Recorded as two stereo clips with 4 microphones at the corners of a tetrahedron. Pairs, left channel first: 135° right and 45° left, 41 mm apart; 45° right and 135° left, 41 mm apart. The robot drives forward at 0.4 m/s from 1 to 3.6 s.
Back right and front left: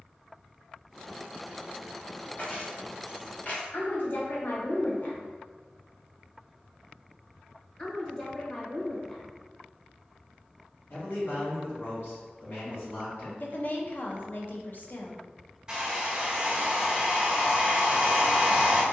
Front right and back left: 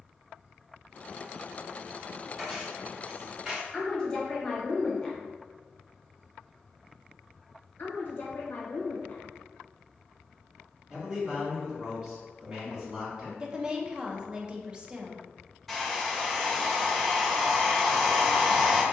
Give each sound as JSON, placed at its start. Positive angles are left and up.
{"t": 2.4, "sound": "keys jangling", "azimuth_deg": -135, "distance_m": 0.7}
{"t": 3.7, "sound": "a woman speaking", "azimuth_deg": -115, "distance_m": 0.9}
{"t": 7.8, "sound": "a woman speaking", "azimuth_deg": -75, "distance_m": 0.6}
{"t": 10.9, "sound": "a man speaking", "azimuth_deg": -150, "distance_m": 1.8}
{"t": 13.4, "sound": "a woman speaking", "azimuth_deg": -160, "distance_m": 0.6}
{"t": 15.7, "sound": "a hair dryer", "azimuth_deg": 35, "distance_m": 0.8}